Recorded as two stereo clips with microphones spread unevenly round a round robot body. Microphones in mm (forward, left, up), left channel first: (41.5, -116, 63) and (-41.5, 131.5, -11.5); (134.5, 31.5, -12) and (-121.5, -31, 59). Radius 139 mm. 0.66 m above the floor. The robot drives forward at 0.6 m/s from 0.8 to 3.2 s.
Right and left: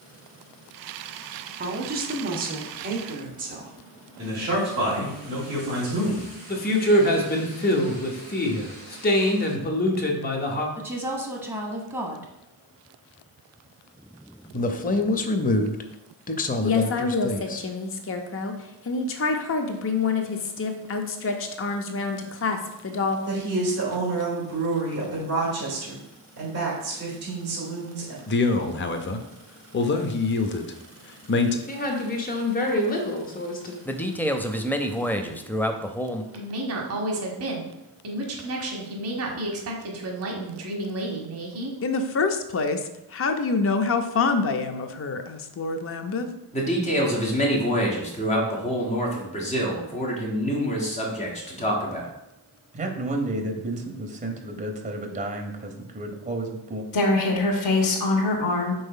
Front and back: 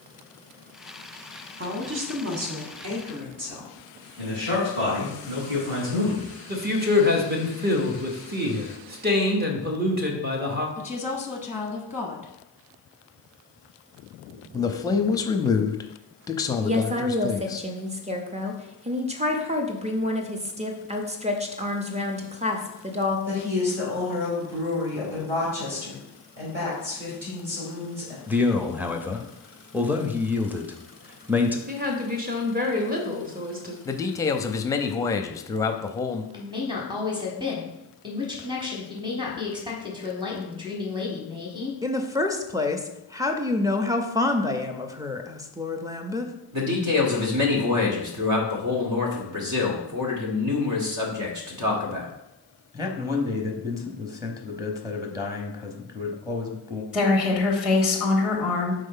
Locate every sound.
1.6 s a woman speaking: 135° left, 1.1 m; by 3.7 s 160° left, 1.8 m
4.2 s a man speaking: 165° left, 3.5 m
6.5 s a man speaking: 120° right, 1.0 m
10.8 s a woman speaking: 80° left, 1.0 m
14.5 s a man speaking: 10° right, 0.6 m
16.6 s a woman speaking: 95° right, 0.7 m
23.3 s a woman speaking: 150° left, 3 m
28.3 s a man speaking: 55° right, 0.6 m
31.7 s a woman speaking: 120° right, 0.9 m
33.9 s a man speaking: 35° left, 0.5 m
36.3 s a woman speaking: 115° left, 1.3 m
41.8 s a woman speaking: 70° right, 0.6 m
46.5 s a man speaking: 145° right, 1.5 m
52.7 s a man speaking: 105° left, 0.8 m
56.9 s a woman speaking: 70° right, 1.1 m